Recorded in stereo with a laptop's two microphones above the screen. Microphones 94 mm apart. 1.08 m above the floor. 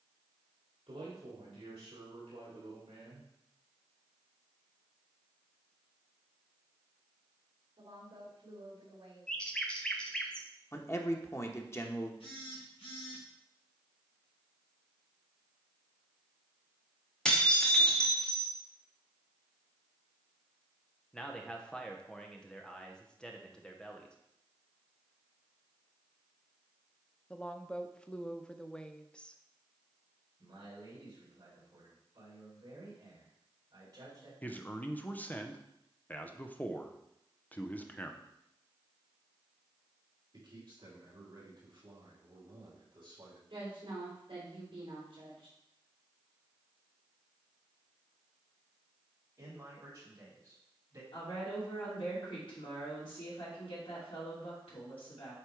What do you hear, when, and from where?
0.9 s a man speaking: 85° right, 2.0 m
7.8 s a woman speaking: 60° right (ahead or behind), 4 m
9.3 s a bird: 10° left (ahead or behind), 0.6 m
10.7 s a man speaking: 30° left (ahead or behind), 1.0 m
12.2 s a phone buzzing: 90° left, 2.5 m
17.2 s dishes clattering: 10° left (ahead or behind), 1.0 m
21.1 s a man speaking: 10° left (ahead or behind), 0.7 m
27.3 s a woman speaking: 10° left (ahead or behind), 0.7 m
30.4 s a man speaking: 45° right (ahead or behind), 3.5 m
34.4 s a man speaking: 15° left (ahead or behind), 0.5 m
40.3 s a man speaking: 55° right (ahead or behind), 3 m
43.5 s a woman speaking: 70° right (ahead or behind), 3 m
49.4 s a man speaking: 35° right (ahead or behind), 3 m
51.1 s a woman speaking: 80° left, 3 m